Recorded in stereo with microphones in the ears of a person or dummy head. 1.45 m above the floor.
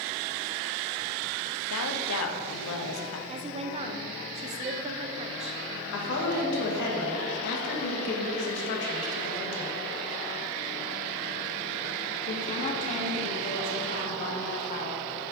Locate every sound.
1.7 s a woman speaking: 85° left, 0.8 m
3.3 s a woman speaking: 35° right (ahead or behind), 0.8 m
5.9 s a woman speaking: 65° left (ahead or behind), 1.6 m
12.2 s a woman speaking: 40° left (ahead or behind), 0.9 m